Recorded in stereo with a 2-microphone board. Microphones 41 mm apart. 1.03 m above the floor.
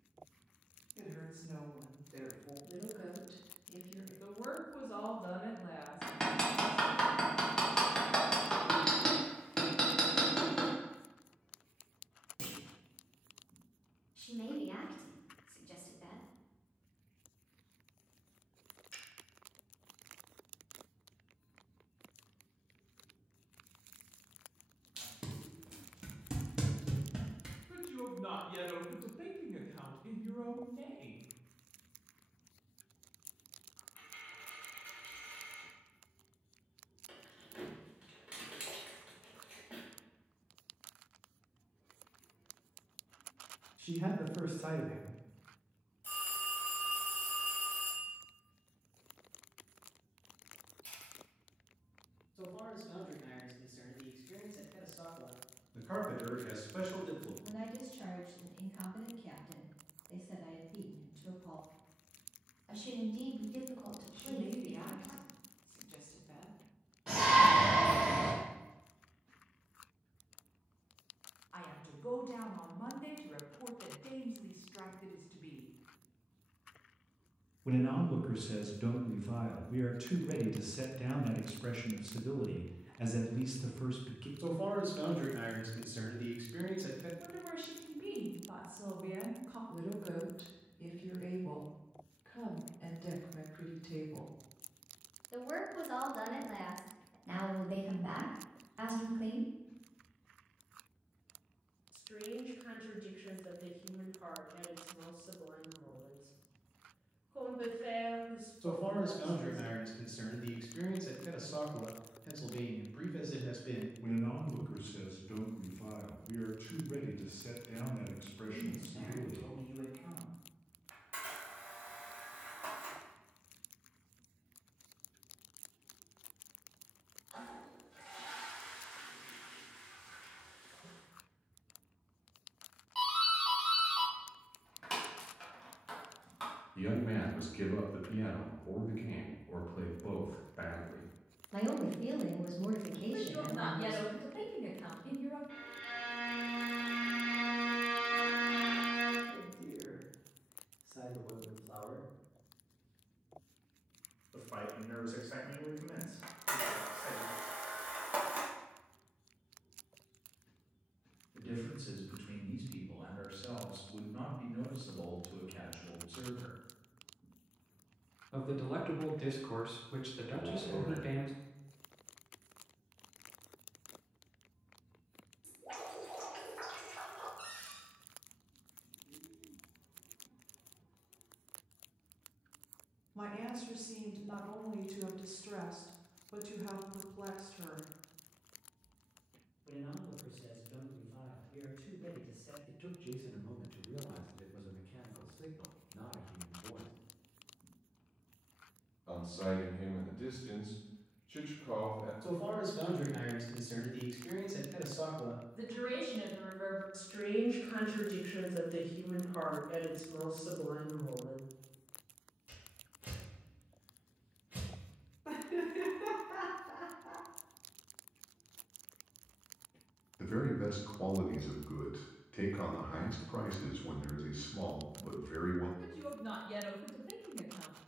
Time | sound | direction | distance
0.9 | a woman speaking | 50° right (ahead or behind) | 1.8 m
2.6 | a woman speaking | centre (ahead or behind) | 1.2 m
4.2 | a woman speaking | 65° left (ahead or behind) | 0.7 m
6.0 | hammering | 15° left (ahead or behind) | 0.6 m
12.4 | a clunk | 20° left (ahead or behind) | 0.6 m
14.2 | a woman speaking | 25° left (ahead or behind) | 1.1 m
18.9 | a finger snap | 20° left (ahead or behind) | 1.1 m
25.0 | tape being pulled | 20° right (ahead or behind) | 0.5 m
27.7 | a woman speaking | 25° right (ahead or behind) | 0.8 m
33.8 | a dropped coin | 45° left (ahead or behind) | 1.4 m
37.1 | keys jangling | 30° right (ahead or behind) | 1.0 m
43.8 | a man speaking | 50° right (ahead or behind) | 0.5 m
46.0 | a phone ringing | 60° left (ahead or behind) | 1.1 m
50.8 | a camera shutter | 45° left (ahead or behind) | 0.6 m
52.4 | a man speaking | 35° left (ahead or behind) | 1.5 m
55.7 | a man speaking | centre (ahead or behind) | 0.8 m
57.4 | a woman speaking | 5° left (ahead or behind) | 0.6 m
62.7 | a woman speaking | 30° right (ahead or behind) | 1.5 m
64.1 | a woman speaking | 45° left (ahead or behind) | 0.9 m
67.1 | a shout | 20° right (ahead or behind) | 1.4 m
71.5 | a woman speaking | 55° left (ahead or behind) | 0.6 m
77.7 | a man speaking | 10° right (ahead or behind) | 0.5 m
84.4 | a man speaking | 50° right (ahead or behind) | 0.6 m
87.2 | a woman speaking | 45° right (ahead or behind) | 0.7 m
89.7 | a woman speaking | 45° left (ahead or behind) | 0.7 m
95.3 | a woman speaking | centre (ahead or behind) | 0.8 m
97.3 | a woman speaking | 55° right (ahead or behind) | 0.7 m
101.9 | a woman speaking | 35° right (ahead or behind) | 0.8 m
108.6 | a man speaking | 25° left (ahead or behind) | 0.7 m
114.0 | a man speaking | 65° left (ahead or behind) | 0.7 m
118.5 | a man speaking | 20° left (ahead or behind) | 1.8 m
120.9 | a camera shutter | 50° right (ahead or behind) | 1.3 m
127.3 | a toilet flushing | 10° left (ahead or behind) | 0.8 m
132.9 | a doorbell | 10° left (ahead or behind) | 0.6 m
136.8 | a man speaking | 55° left (ahead or behind) | 0.7 m
141.5 | a woman speaking | 25° left (ahead or behind) | 0.9 m
143.1 | a woman speaking | 50° left (ahead or behind) | 1.0 m
145.5 | a violin | 20° left (ahead or behind) | 1.5 m
149.3 | a man speaking | 30° left (ahead or behind) | 1.6 m
154.3 | a man speaking | 25° right (ahead or behind) | 1.2 m
156.2 | a camera shutter | 45° right (ahead or behind) | 0.6 m
161.3 | a man speaking | 50° right (ahead or behind) | 1.4 m
168.3 | a man speaking | 10° right (ahead or behind) | 0.7 m
170.3 | a man speaking | 15° left (ahead or behind) | 1.0 m
175.4 | dripping | 25° right (ahead or behind) | 1.1 m
177.4 | a cupboard door | 50° left (ahead or behind) | 0.5 m
183.2 | a woman speaking | 20° right (ahead or behind) | 0.6 m
189.7 | a man speaking | 80° left | 1.4 m
192.7 | a man speaking | 50° left (ahead or behind) | 1.0 m
199.1 | a man speaking | 30° left (ahead or behind) | 1.4 m
202.2 | a man speaking | 5° right (ahead or behind) | 1.4 m
205.6 | a woman speaking | 70° right (ahead or behind) | 1.0 m
206.9 | a woman speaking | 15° left (ahead or behind) | 1.2 m
212.5 | a whoosh | 40° right (ahead or behind) | 0.7 m
215.2 | laughter | 25° left (ahead or behind) | 1.3 m
220.2 | a man speaking | 35° left (ahead or behind) | 0.6 m
225.8 | a woman speaking | 5° left (ahead or behind) | 0.6 m